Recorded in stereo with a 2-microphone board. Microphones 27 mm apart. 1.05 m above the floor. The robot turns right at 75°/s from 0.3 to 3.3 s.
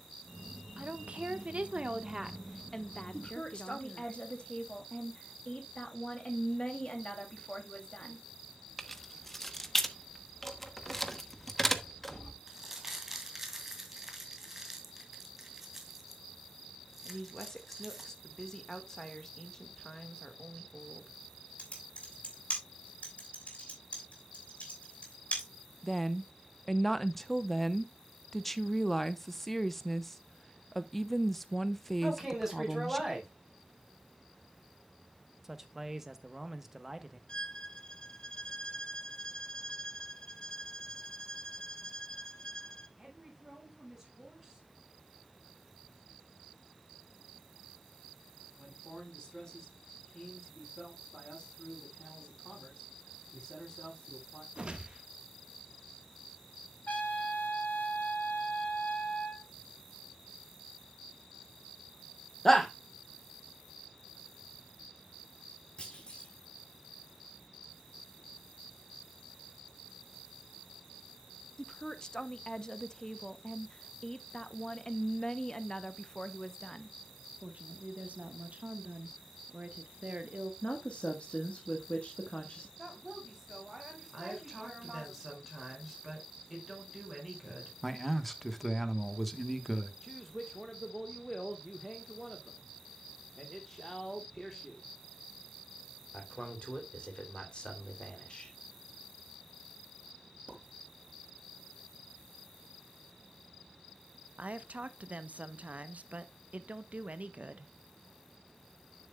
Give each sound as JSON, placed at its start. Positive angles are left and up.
{"t": 0.8, "sound": "a woman speaking", "azimuth_deg": -130, "distance_m": 1.1}
{"t": 3.1, "sound": "a woman speaking", "side_deg": 55, "distance_m": 2.5}
{"t": 8.8, "sound": "keys jangling", "side_deg": 10, "distance_m": 0.9}
{"t": 12.5, "sound": "crumpling", "side_deg": -10, "distance_m": 2.0}
{"t": 17.1, "sound": "a woman speaking", "side_deg": 20, "distance_m": 1.5}
{"t": 21.6, "sound": "typing on a keyboard", "side_deg": 55, "distance_m": 5.0}
{"t": 25.8, "sound": "a woman speaking", "side_deg": 5, "distance_m": 0.6}
{"t": 32.0, "sound": "a man speaking", "side_deg": -10, "distance_m": 5.0}
{"t": 35.4, "sound": "a man speaking", "side_deg": -15, "distance_m": 1.0}
{"t": 37.3, "sound": "a violin", "side_deg": 30, "distance_m": 0.8}
{"t": 43.0, "sound": "a woman speaking", "side_deg": -10, "distance_m": 5.5}
{"t": 48.6, "sound": "a man speaking", "side_deg": 30, "distance_m": 6.0}
{"t": 54.5, "sound": "a whoosh", "side_deg": -35, "distance_m": 1.4}
{"t": 56.9, "sound": "a trumpet", "side_deg": 85, "distance_m": 3.0}
{"t": 62.5, "sound": "a shout", "side_deg": 10, "distance_m": 0.7}
{"t": 65.8, "sound": "a clunk", "side_deg": 35, "distance_m": 3.0}
{"t": 71.6, "sound": "a woman speaking", "side_deg": 25, "distance_m": 0.7}
{"t": 77.4, "sound": "a woman speaking", "side_deg": -65, "distance_m": 1.3}
{"t": 80.6, "sound": "a woman speaking", "side_deg": 55, "distance_m": 1.4}
{"t": 82.8, "sound": "a woman speaking", "side_deg": -15, "distance_m": 3.0}
{"t": 84.1, "sound": "a woman speaking", "side_deg": -5, "distance_m": 5.5}
{"t": 87.8, "sound": "a man speaking", "side_deg": 5, "distance_m": 1.1}
{"t": 90.0, "sound": "a man speaking", "side_deg": 15, "distance_m": 1.2}
{"t": 96.1, "sound": "a man speaking", "side_deg": 40, "distance_m": 3.0}
{"t": 100.5, "sound": "a pop", "side_deg": -55, "distance_m": 4.5}
{"t": 104.4, "sound": "a woman speaking", "side_deg": -60, "distance_m": 0.7}